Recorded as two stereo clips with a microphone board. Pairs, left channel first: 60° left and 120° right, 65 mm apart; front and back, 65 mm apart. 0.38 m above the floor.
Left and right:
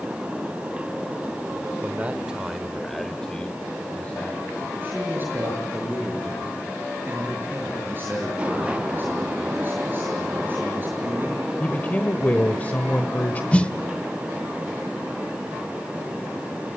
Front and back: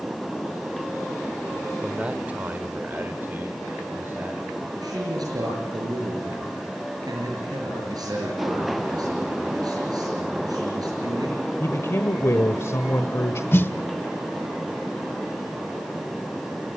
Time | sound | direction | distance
1.8 | a man speaking | 120° right | 1.5 m
4.8 | a man speaking | 175° right | 6.5 m
11.6 | a man speaking | 5° left | 1.2 m
13.5 | a snare drum | 5° left | 0.7 m